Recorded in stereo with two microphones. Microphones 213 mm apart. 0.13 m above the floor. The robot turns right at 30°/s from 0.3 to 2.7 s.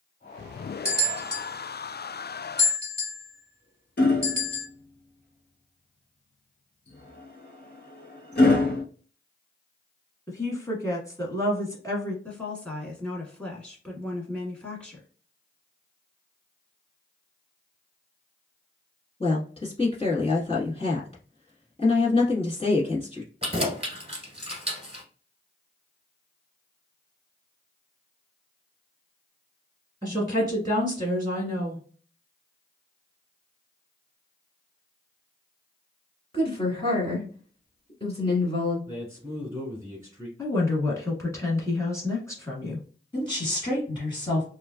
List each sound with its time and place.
0.8 s a bell: 15° left (ahead or behind), 1.6 m; by 4.7 s 30° left (ahead or behind), 1.6 m
4.0 s hammering: 55° left (ahead or behind), 0.6 m
10.3 s a woman speaking: 15° left (ahead or behind), 1.1 m
12.2 s a woman speaking: 5° left (ahead or behind), 1.0 m
19.2 s a woman speaking: 30° left (ahead or behind), 1.3 m
23.4 s keys jangling: 30° right (ahead or behind), 1.2 m
30.0 s a woman speaking: 20° right (ahead or behind), 1.4 m
36.3 s a woman speaking: 25° left (ahead or behind), 1.6 m
38.9 s a man speaking: 15° right (ahead or behind), 1.7 m
40.4 s a woman speaking: 15° left (ahead or behind), 1.3 m
43.1 s a woman speaking: 20° left (ahead or behind), 2 m